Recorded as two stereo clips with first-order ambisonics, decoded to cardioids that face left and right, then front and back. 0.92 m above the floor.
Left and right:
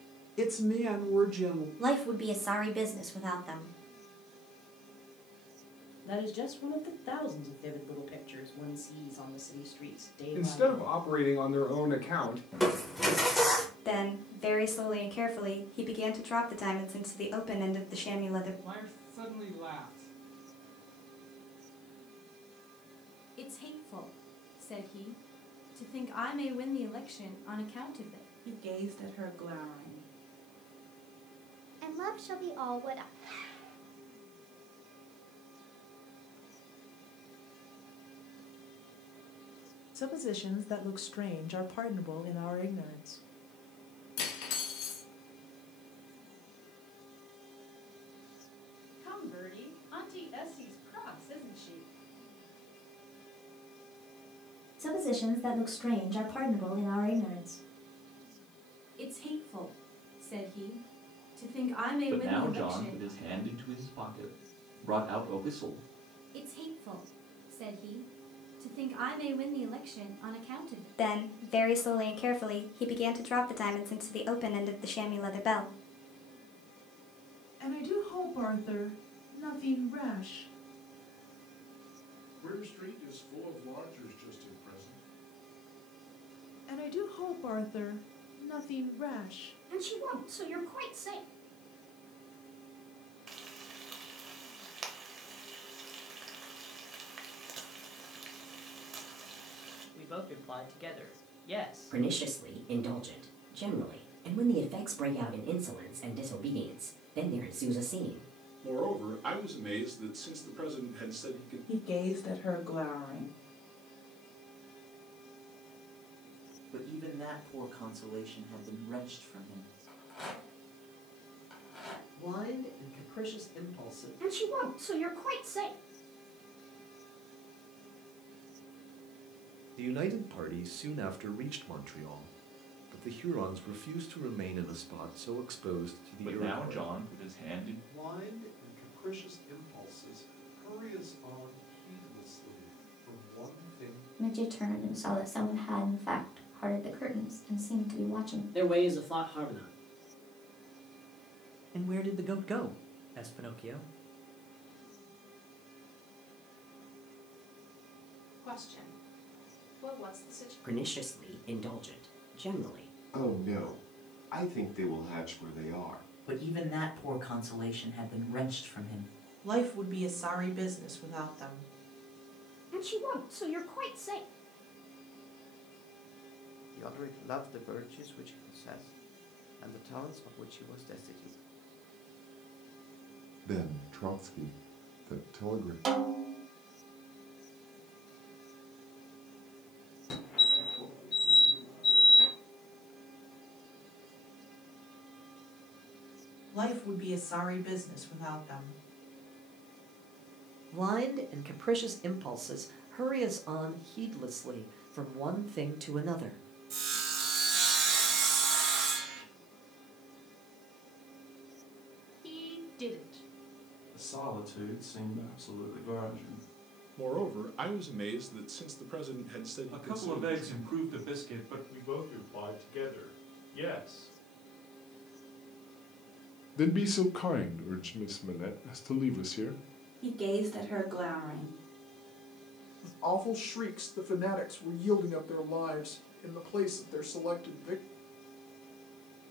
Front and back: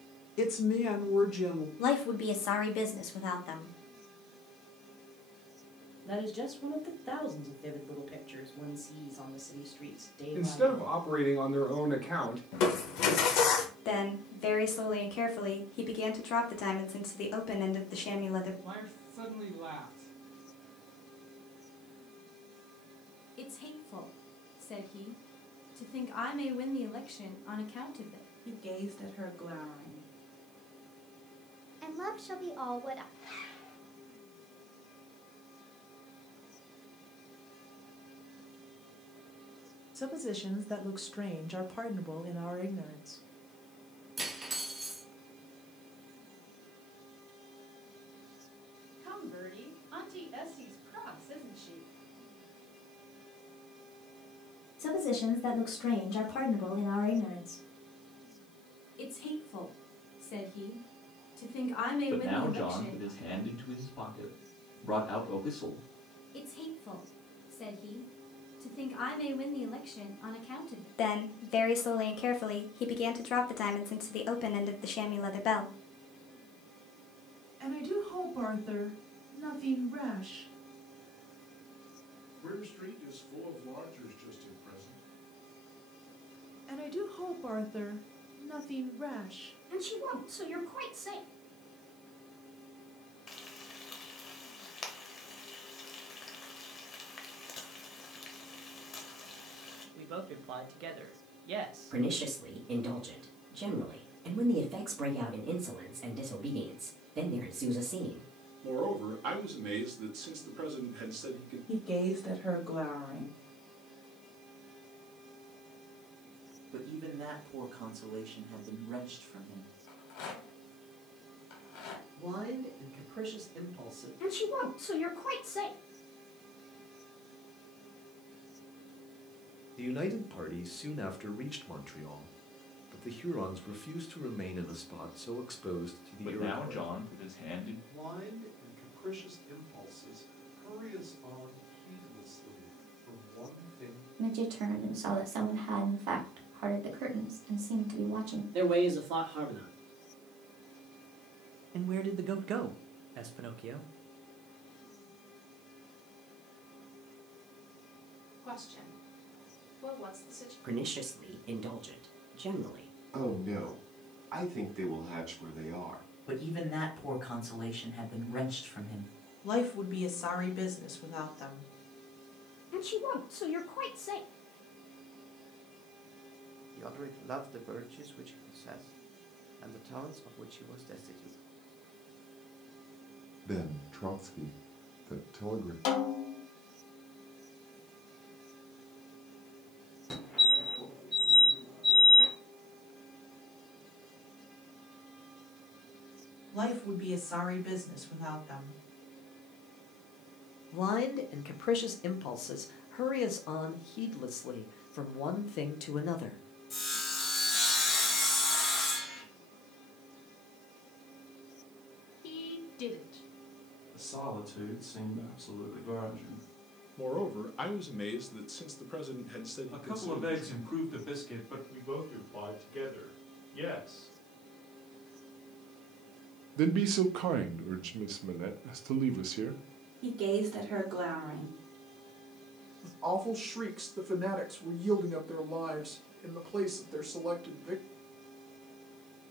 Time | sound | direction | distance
0.4 | a woman speaking | 20° left | 1.1 m
1.8 | a woman speaking | 10° right | 1.2 m
6.0 | a woman speaking | 85° left | 1.3 m
10.3 | a man speaking | 95° left | 1.3 m
12.5 | crushing | 5° left | 0.9 m
13.8 | a woman speaking | 30° left | 1.4 m
18.6 | a man speaking | 135° right | 1.3 m
23.4 | a woman speaking | 40° left | 1.0 m
28.4 | a woman speaking | 90° right | 1.3 m
31.8 | a woman speaking | 100° right | 0.7 m
33.1 | a zipper | 50° right | 2 m
40.0 | a woman speaking | 85° left | 0.8 m
44.2 | cutlery clinking | 105° left | 0.8 m
49.0 | a woman speaking | 130° left | 2 m
54.8 | a woman speaking | 15° left | 1.5 m
59.0 | a woman speaking | 5° right | 1.3 m
62.1 | a man speaking | 65° right | 1.8 m
66.3 | a woman speaking | 70° right | 1.0 m
71.0 | a woman speaking | 40° left | 0.9 m
77.6 | a woman speaking | 120° left | 3 m
82.4 | a man speaking | 75° left | 2 m
86.7 | a woman speaking | 95° left | 0.7 m
89.7 | a woman speaking | 95° right | 1.6 m
93.3 | frying | 45° right | 0.7 m
100.0 | a man speaking | 170° left | 0.8 m
101.9 | a woman speaking | 120° right | 1.3 m
108.6 | a man speaking | 160° right | 1.5 m
111.7 | a woman speaking | 60° left | 1.5 m
116.7 | a man speaking | 150° right | 1.4 m
119.9 | a rattle | 15° left | 1.5 m
122.2 | a man speaking | 115° left | 1.4 m
124.2 | a woman speaking | 30° right | 0.8 m
129.8 | a man speaking | 80° right | 0.8 m
136.2 | a man speaking | 40° right | 1.2 m
137.9 | a man speaking | 100° left | 2.5 m
144.2 | a woman speaking | 170° left | 1.4 m
148.5 | a man speaking | 175° left | 1.4 m
151.7 | a man speaking | 160° right | 0.5 m
158.4 | a woman speaking | 65° left | 2 m
160.6 | a woman speaking | straight behind | 0.7 m
163.1 | a man speaking | 130° left | 2.5 m
166.3 | a man speaking | 60° left | 2.5 m
169.4 | a woman speaking | 30° right | 1.2 m
172.7 | a woman speaking | 10° left | 0.5 m
176.8 | a man speaking | 115° left | 0.7 m
183.4 | a man speaking | 95° right | 0.6 m
185.8 | a snare drum | 30° right | 0.7 m
190.1 | a fire alarm | 90° left | 1.2 m
196.5 | a woman speaking | 80° left | 2.5 m
200.7 | a man speaking | 30° right | 0.8 m
206.7 | sawing | 65° right | 1.6 m
212.2 | a woman speaking | 5° left | 0.9 m
213.9 | a man speaking | 60° left | 1.4 m
217.0 | a man speaking | 65° right | 0.6 m
219.7 | a man speaking | 85° right | 1.4 m
221.7 | a man speaking | 75° left | 2.5 m
226.6 | a man speaking | 150° left | 0.7 m
230.0 | a woman speaking | 165° right | 1.6 m
232.8 | a woman speaking | 105° left | 1.2 m